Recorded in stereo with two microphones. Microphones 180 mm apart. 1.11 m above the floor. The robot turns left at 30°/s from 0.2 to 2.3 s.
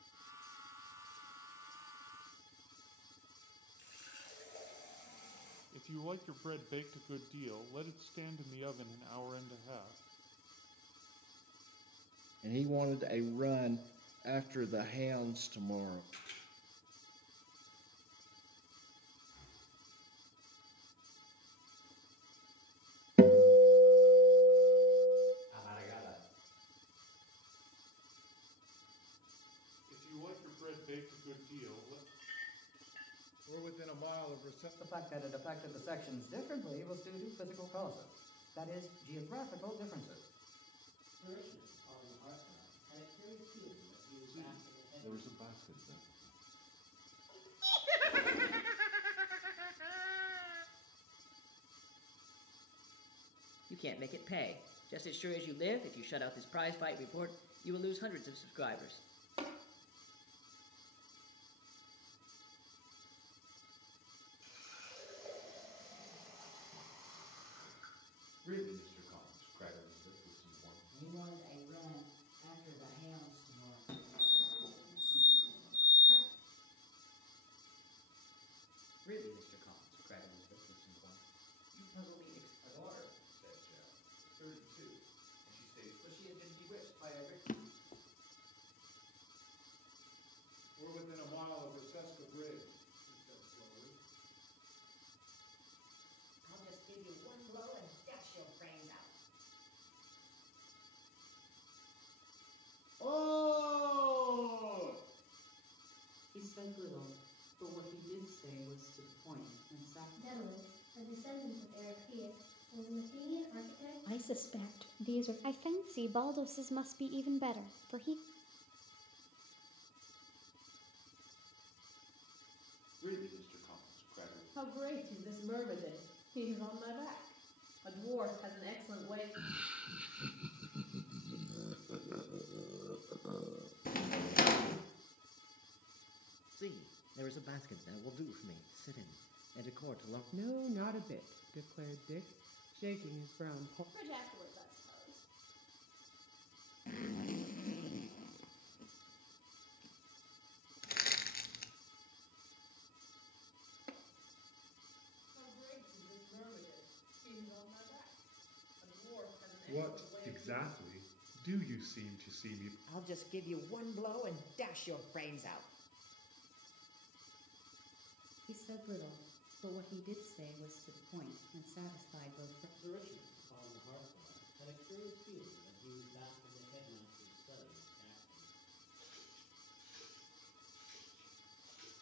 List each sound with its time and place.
3.8 s a running tap: 80° left, 2 m
5.7 s a man speaking: 30° right (ahead or behind), 0.5 m
12.4 s a man speaking: 60° right (ahead or behind), 0.5 m
16.1 s a camera shutter: 80° left, 4 m
19.3 s breathing: 25° left (ahead or behind), 3.5 m
23.2 s a guitar: 60° right (ahead or behind), 0.6 m
25.5 s a man speaking: 65° right (ahead or behind), 4.5 m
29.9 s a man speaking: 40° right (ahead or behind), 2.5 m
32.1 s a clink: 40° left (ahead or behind), 3 m
33.5 s a man speaking: 70° left (ahead or behind), 0.8 m
34.8 s a man speaking: 10° left (ahead or behind), 1.7 m
41.2 s a man speaking: 50° right (ahead or behind), 5.5 m
44.3 s a man speaking: 30° right (ahead or behind), 1.3 m
46.1 s a toilet flushing: 30° left (ahead or behind), 0.9 m
47.6 s laughter: 15° right (ahead or behind), 0.7 m
53.7 s a man speaking: 80° left, 0.8 m
59.4 s tapping: 35° right (ahead or behind), 1.8 m
64.4 s a running tap: 15° right (ahead or behind), 4.5 m
68.4 s a man speaking: 50° right (ahead or behind), 5.5 m
70.9 s a man speaking: 70° right (ahead or behind), 5 m
73.9 s a fire alarm: 15° left (ahead or behind), 2.5 m
79.0 s a man speaking: 75° left (ahead or behind), 2.5 m
82.6 s a man speaking: 55° right (ahead or behind), 5.5 m
86.0 s a man speaking: 30° right (ahead or behind), 8 m
87.5 s a drawer: 50° left (ahead or behind), 0.5 m
90.8 s a man speaking: 65° left (ahead or behind), 3.5 m
96.4 s a man speaking: 65° right (ahead or behind), 5.5 m
103.0 s a shout: 40° left (ahead or behind), 1.7 m
106.3 s a woman speaking: centre (ahead or behind), 2.5 m
110.2 s a woman speaking: 40° right (ahead or behind), 5.5 m
114.1 s a woman speaking: 30° left (ahead or behind), 1.2 m
115.4 s a woman speaking: 35° right (ahead or behind), 0.5 m
123.0 s a man speaking: 40° left (ahead or behind), 3 m
124.5 s a woman speaking: 15° right (ahead or behind), 2 m
129.3 s laughter: 5° right (ahead or behind), 0.7 m
133.8 s a crack: 55° left (ahead or behind), 1.2 m
136.6 s a man speaking: 80° left, 0.6 m
140.3 s a woman speaking: 65° right (ahead or behind), 0.5 m
143.9 s a woman speaking: 30° right (ahead or behind), 2.0 m
146.9 s a zipper: 50° left (ahead or behind), 0.5 m
150.8 s crushing: 60° left (ahead or behind), 0.6 m
153.9 s tapping: 60° right (ahead or behind), 0.9 m
155.3 s a woman speaking: 75° left (ahead or behind), 5 m
159.7 s a man speaking: 75° right (ahead or behind), 1.1 m
162.9 s a man speaking: 50° left (ahead or behind), 1.0 m
168.5 s a woman speaking: 55° right (ahead or behind), 1.1 m
172.8 s a man speaking: 40° left (ahead or behind), 3 m
179.0 s a running tap: 50° right (ahead or behind), 7 m